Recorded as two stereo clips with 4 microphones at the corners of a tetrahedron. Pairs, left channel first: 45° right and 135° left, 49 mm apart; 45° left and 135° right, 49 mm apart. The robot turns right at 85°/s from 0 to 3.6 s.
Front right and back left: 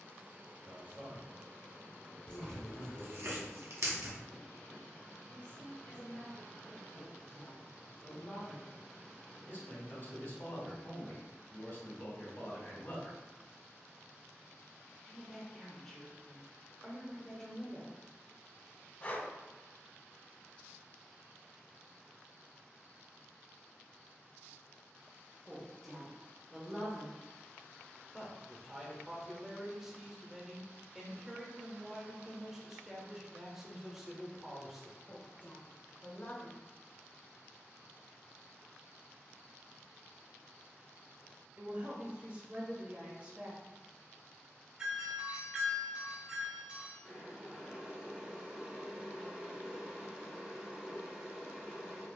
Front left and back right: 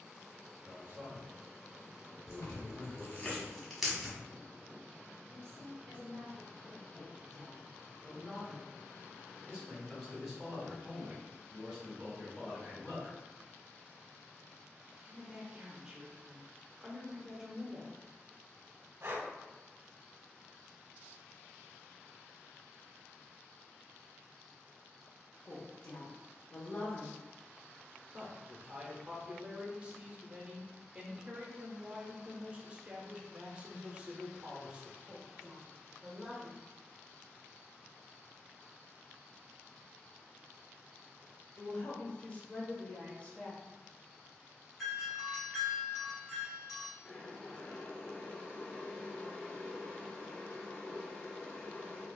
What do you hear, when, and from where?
0.6 s a man speaking: 175° left, 1.6 m; by 3.3 s 40° left, 1.6 m
2.3 s tearing paper: 20° left, 1.2 m; by 4.2 s 135° left, 1.2 m
5.3 s a woman speaking: straight ahead, 1.5 m
6.9 s a woman speaking: 50° right, 1.9 m
9.5 s a man speaking: 35° right, 1.9 m
15.1 s a woman speaking: 95° right, 0.9 m
19.0 s breathing: 95° right, 0.6 m
25.5 s a woman speaking: 70° left, 0.8 m
28.1 s a man speaking: 155° right, 0.8 m
35.1 s a woman speaking: 60° right, 1.1 m
41.6 s a woman speaking: 90° left, 1.2 m
44.8 s a doorbell: 145° left, 1.3 m
47.0 s boiling: 90° left, 1.0 m